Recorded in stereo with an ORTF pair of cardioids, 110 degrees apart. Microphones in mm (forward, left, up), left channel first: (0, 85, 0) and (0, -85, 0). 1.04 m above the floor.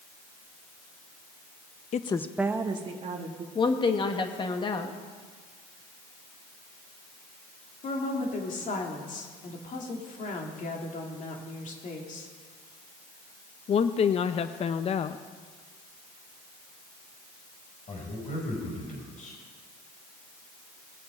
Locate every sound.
1.9 s a woman speaking: 45° left, 0.7 m; by 3.5 s 40° right, 2 m
3.5 s a woman speaking: 30° left, 1.4 m
7.8 s a woman speaking: 50° left, 2.5 m
13.7 s a woman speaking: 35° left, 0.6 m
17.9 s a man speaking: 45° left, 6 m